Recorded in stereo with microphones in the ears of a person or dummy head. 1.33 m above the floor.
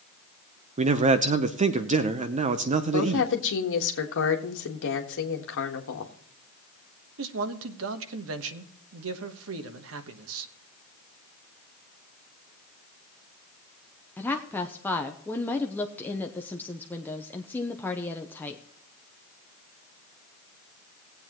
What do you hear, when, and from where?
0.8 s a man speaking: 35° right (ahead or behind), 0.7 m
2.9 s a woman speaking: 70° left (ahead or behind), 1.5 m
7.2 s a man speaking: 80° right, 1.2 m
14.2 s a woman speaking: 15° left (ahead or behind), 0.7 m